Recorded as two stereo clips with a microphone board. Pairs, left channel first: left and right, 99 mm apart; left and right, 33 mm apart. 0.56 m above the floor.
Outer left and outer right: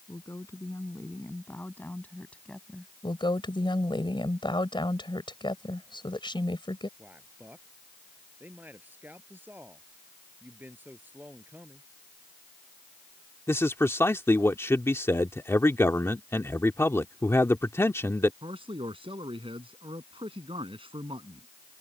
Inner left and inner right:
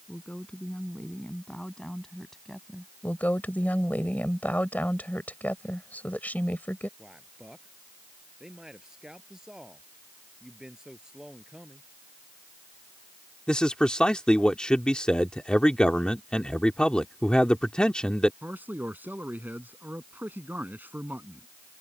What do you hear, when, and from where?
0.1 s a woman speaking: 35° left (ahead or behind); by 2.9 s 5° left (ahead or behind)
3.0 s a woman speaking: 55° left (ahead or behind)
7.0 s a man speaking: 20° right (ahead or behind)
13.5 s a man speaking: 25° left (ahead or behind)
18.4 s a man speaking: 65° right (ahead or behind)